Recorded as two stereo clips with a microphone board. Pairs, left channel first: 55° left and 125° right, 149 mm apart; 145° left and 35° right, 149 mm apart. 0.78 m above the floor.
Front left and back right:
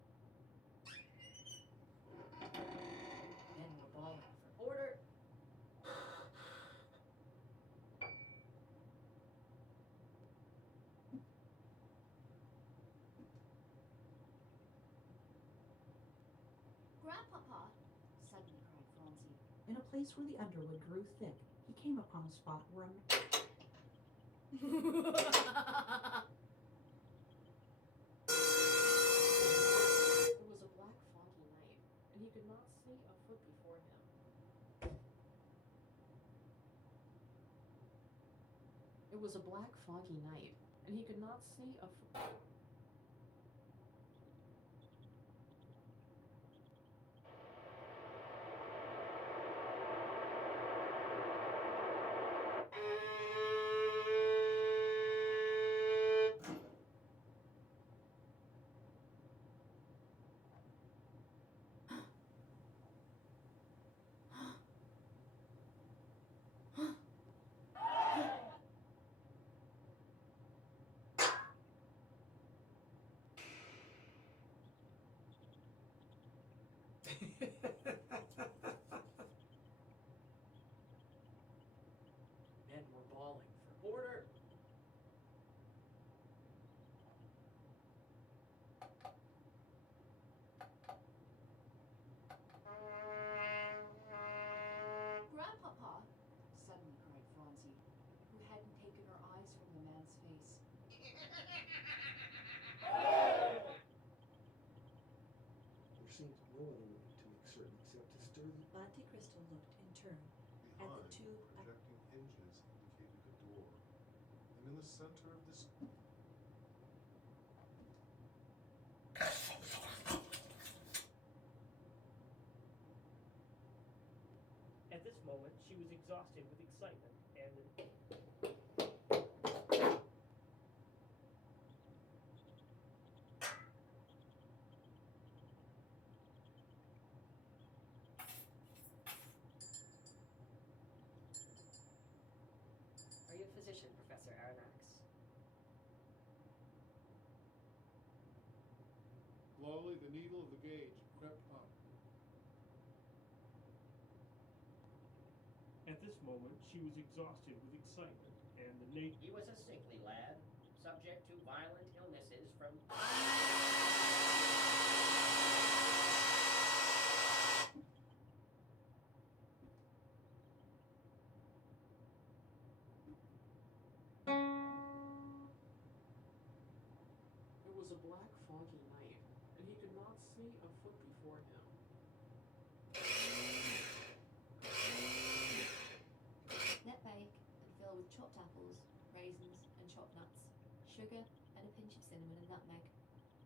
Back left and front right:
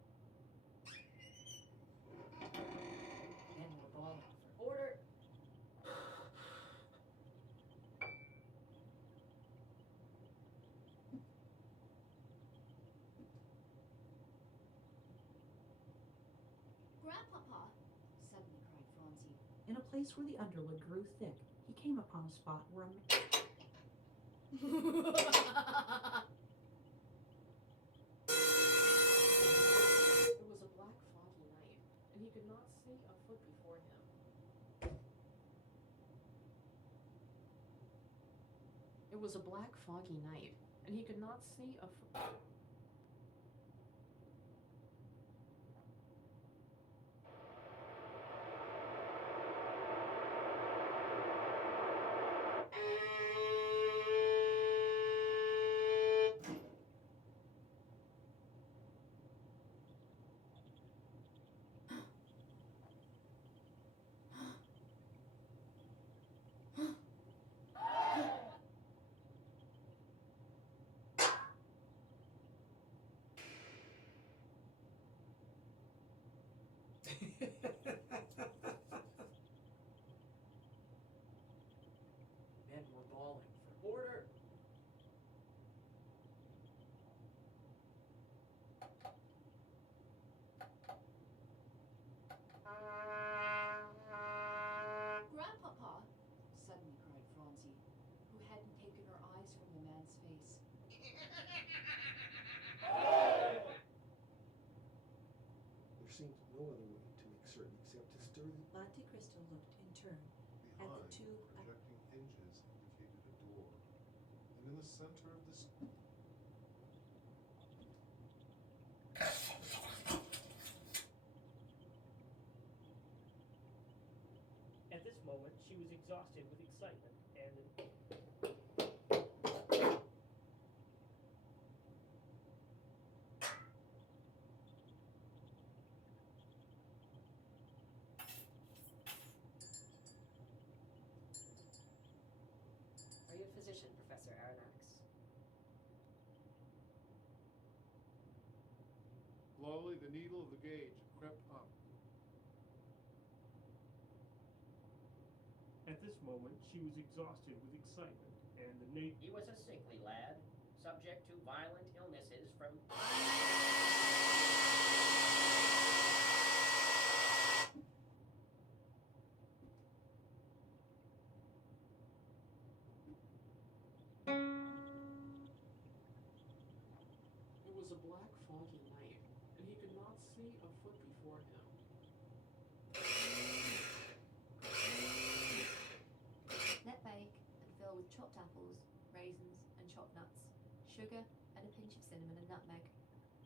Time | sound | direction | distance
0.8 | a squeak | straight behind | 2.5 m
3.5 | a man speaking | 140° left | 2 m
5.8 | breathing | 145° left | 1.4 m
8.0 | a piano | 40° left | 1.3 m
11.1 | a whoosh | 145° left | 0.9 m
17.0 | a woman speaking | 160° left | 1.1 m
19.7 | a woman speaking | 50° left | 0.8 m
23.1 | a door slam | 170° left | 1.8 m
24.5 | laughter | 120° left | 0.5 m
28.3 | an alarm | 175° left | 2 m
30.4 | a woman speaking | 175° right | 1.4 m
34.8 | a thud | 170° left | 2.5 m
39.1 | a woman speaking | 130° right | 0.6 m
42.1 | knocking | 175° right | 1.4 m
47.2 | a whoosh | 145° left | 2.5 m
52.7 | a violin | 135° left | 0.9 m
56.4 | a microwave | 55° right | 0.6 m
61.9 | a gasp | 135° left | 1.1 m
67.8 | a shout | 110° left | 0.7 m
71.2 | a clap | 175° left | 2.5 m
73.4 | an explosion | 175° left | 2 m
77.0 | a giggle | 165° left | 1.3 m
82.6 | a man speaking | 150° left | 2 m
88.8 | an alarm clock | 155° left | 1.2 m
92.7 | a trumpet | 50° left | 0.9 m
95.3 | a woman speaking | 75° right | 1.2 m
100.9 | laughter | 105° left | 1.4 m
102.8 | a shout | 125° left | 1.7 m
106.0 | a man speaking | 35° left | 0.9 m
108.7 | a woman speaking | 170° right | 1.8 m
110.6 | a man speaking | 140° left | 2.5 m
115.8 | a whoosh | 105° left | 0.6 m
119.2 | chewing | 140° left | 2.5 m
124.9 | a man speaking | 160° left | 2.5 m
127.8 | running footsteps | 40° left | 1.0 m
133.4 | a clap | 145° left | 1.6 m
138.2 | keys jangling | 160° left | 2.5 m
139.6 | a bell | 175° left | 2.5 m
143.3 | a man speaking | 160° left | 1.6 m
149.6 | a man speaking | 130° right | 0.6 m
155.9 | a man speaking | 20° left | 0.7 m
159.2 | a man speaking | 130° right | 0.9 m
162.9 | a hair dryer | 130° left | 1.6 m
167.7 | a whoosh | 170° left | 1.2 m
174.3 | a guitar | 110° left | 1.0 m
177.6 | a woman speaking | 165° left | 1.6 m
182.9 | a blender | 170° right | 1.3 m
186.8 | a woman speaking | 60° left | 1.2 m